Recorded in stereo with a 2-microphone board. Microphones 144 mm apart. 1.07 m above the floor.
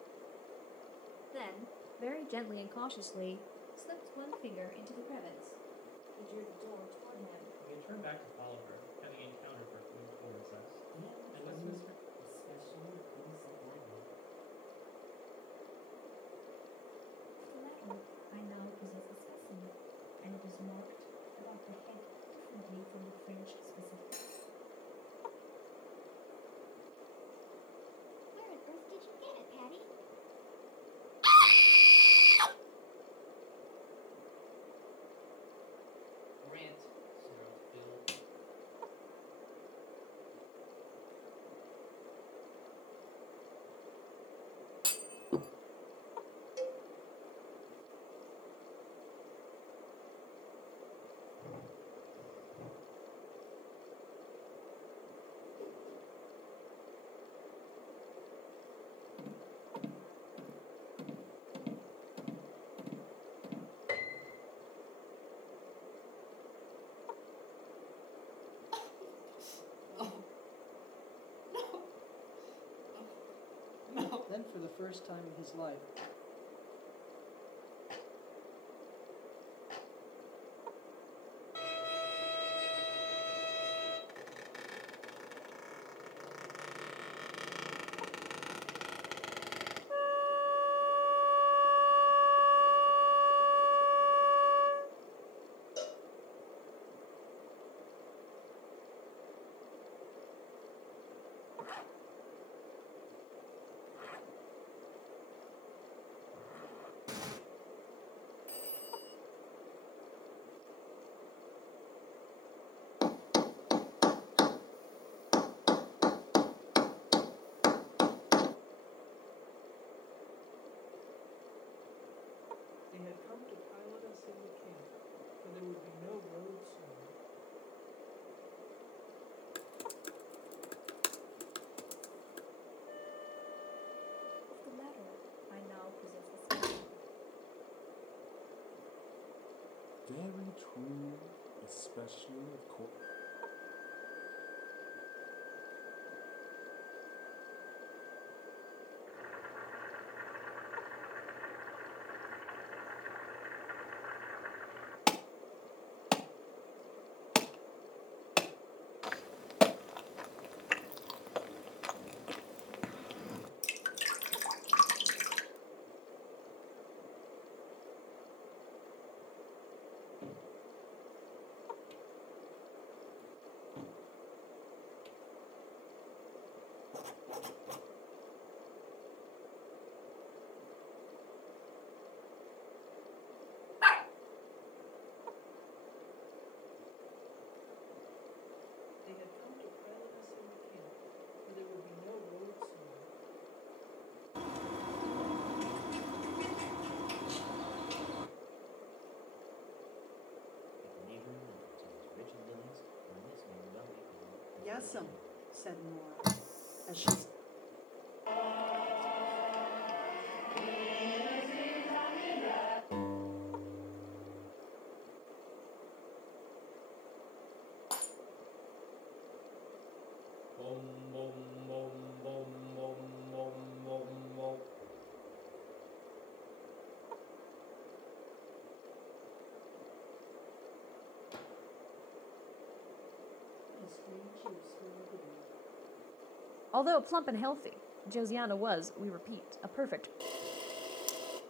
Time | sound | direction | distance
1.3 | a woman speaking | centre (ahead or behind) | 3 m
7.6 | a man speaking | 85° left | 7 m
10.9 | a man speaking | 60° left (ahead or behind) | 6.5 m
17.4 | a woman speaking | 85° left | 8.5 m
24.1 | cutlery clinking | 75° left (ahead or behind) | 1.0 m
28.4 | a woman speaking | 45° left (ahead or behind) | 2 m
31.2 | a scream | 30° right (ahead or behind) | 0.6 m
36.4 | a man speaking | 60° left (ahead or behind) | 9.5 m
38.1 | a snare drum | 45° left (ahead or behind) | 0.7 m
44.8 | a clunk | 35° right (ahead or behind) | 0.6 m
46.6 | a cowbell | 30° right (ahead or behind) | 1.7 m
51.4 | a crack | 75° left (ahead or behind) | 4 m
55.4 | a whoosh | 65° left (ahead or behind) | 6 m
59.2 | a rattle | 40° right (ahead or behind) | 0.9 m
63.9 | a piano | 15° right (ahead or behind) | 3.5 m
68.7 | crying | 30° right (ahead or behind) | 3 m
74.3 | a man speaking | 35° left (ahead or behind) | 2 m
76.0 | a clap | 65° left (ahead or behind) | 7.5 m
81.5 | a violin | 15° left (ahead or behind) | 2.5 m
84.1 | a squeak | centre (ahead or behind) | 2.5 m
89.9 | a flute | 20° right (ahead or behind) | 0.9 m
95.8 | a cowbell | 25° left (ahead or behind) | 2 m
101.6 | a zipper | 15° left (ahead or behind) | 1.6 m
107.1 | tearing paper | 25° right (ahead or behind) | 1.1 m
108.5 | a phone ringing | 15° left (ahead or behind) | 1.9 m
113.0 | a thud | 25° left (ahead or behind) | 0.5 m
122.9 | a woman speaking | 10° right (ahead or behind) | 3 m
129.6 | typing on a keyboard | 40° left (ahead or behind) | 0.6 m
132.9 | a flute | 70° left (ahead or behind) | 1.7 m
134.5 | a woman speaking | 15° right (ahead or behind) | 3 m
136.5 | a door slam | 25° right (ahead or behind) | 3 m
140.1 | a man speaking | 35° left (ahead or behind) | 1.4 m
143.0 | a flute | 75° left (ahead or behind) | 8.5 m
149.1 | boiling | 5° right (ahead or behind) | 5.5 m
155.1 | an alarm | 5° left (ahead or behind) | 0.9 m
159.0 | chewing | 5° right (ahead or behind) | 1.0 m
163.6 | dripping | 55° left (ahead or behind) | 1.1 m
170.2 | a cupboard door | 40° right (ahead or behind) | 0.9 m
176.9 | a zipper | 50° right (ahead or behind) | 1.1 m
183.8 | a dog barking | 15° right (ahead or behind) | 3.5 m
189.1 | a woman speaking | 80° left | 4.5 m
194.3 | a bird | 45° right (ahead or behind) | 1.9 m
200.8 | a man speaking | 55° right (ahead or behind) | 1.9 m
204.6 | a woman speaking | 10° right (ahead or behind) | 2 m
206.2 | dripping | 25° right (ahead or behind) | 0.7 m
208.3 | singing | 65° left (ahead or behind) | 1.2 m
212.9 | a guitar | 70° left (ahead or behind) | 4 m
217.9 | breaking glass | 40° left (ahead or behind) | 5 m
220.6 | singing | 15° right (ahead or behind) | 5.5 m
224.7 | an explosion | 55° left (ahead or behind) | 10 m
231.3 | a gunshot | 30° left (ahead or behind) | 1.6 m
233.7 | a woman speaking | 65° left (ahead or behind) | 7.5 m
236.7 | a woman speaking | 20° right (ahead or behind) | 0.6 m
240.2 | a camera shutter | 35° right (ahead or behind) | 1.4 m